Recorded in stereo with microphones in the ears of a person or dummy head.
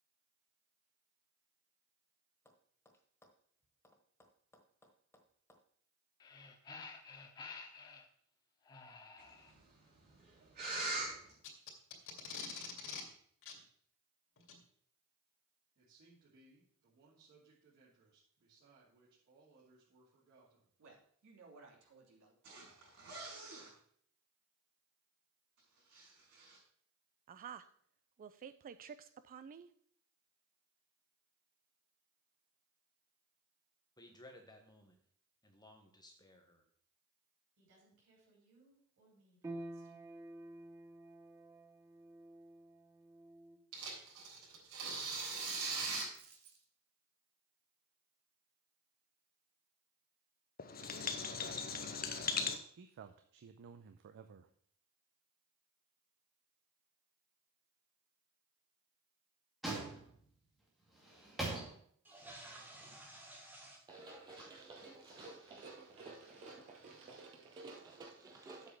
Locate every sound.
2.5 s tapping: 15° left (ahead or behind), 1.4 m
6.2 s breathing: 20° left (ahead or behind), 1.0 m
9.2 s breathing: 50° right (ahead or behind), 4 m
11.4 s tape being pulled: 65° left (ahead or behind), 2.5 m
15.8 s a man speaking: 60° right (ahead or behind), 3 m
20.8 s a man speaking: 75° right (ahead or behind), 3 m
22.4 s a zipper: 60° right (ahead or behind), 5.5 m
27.3 s a woman speaking: 40° right (ahead or behind), 0.7 m
34.0 s a man speaking: 25° left (ahead or behind), 1.6 m
37.6 s a woman speaking: 65° right (ahead or behind), 6 m
39.4 s a piano: 15° right (ahead or behind), 1.7 m
43.7 s tearing paper: 80° right, 4 m
46.1 s a dropped coin: 50° right (ahead or behind), 1.7 m
50.6 s writing: 45° left (ahead or behind), 0.8 m
52.8 s a man speaking: 60° right (ahead or behind), 0.6 m
59.6 s a door slam: centre (ahead or behind), 2 m
62.0 s a toilet flushing: 5° right (ahead or behind), 1.6 m
63.9 s running footsteps: 15° right (ahead or behind), 2.5 m; by 68.7 s 20° right (ahead or behind), 1.9 m